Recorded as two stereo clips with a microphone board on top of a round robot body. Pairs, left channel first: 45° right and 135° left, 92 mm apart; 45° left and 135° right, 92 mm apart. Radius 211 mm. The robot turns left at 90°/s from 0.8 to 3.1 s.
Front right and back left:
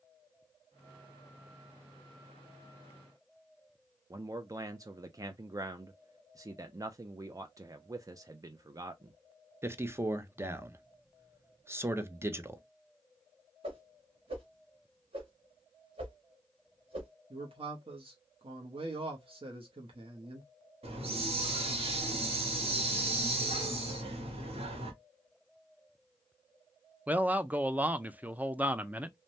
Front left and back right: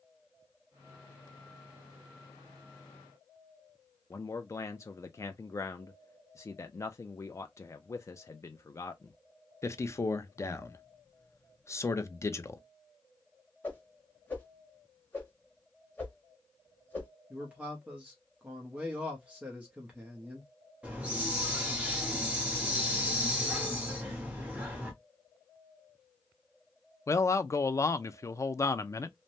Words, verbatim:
One more glance over the camping ground to see that nothing we ought to have with us had been forgotten. fifty-four down. Sort of digital. Your papa's gone way off, said his companion. Well, I'll go along if you'll hold on a minute.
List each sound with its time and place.
4.1 s a man speaking: 95° left, 0.6 m
9.6 s a man speaking: 85° left, 0.8 m
13.6 s a whoosh: 120° left, 0.6 m
17.3 s a man speaking: 150° left, 0.9 m
20.8 s a hiss: 145° left, 0.8 m
27.1 s a man speaking: 75° left, 0.7 m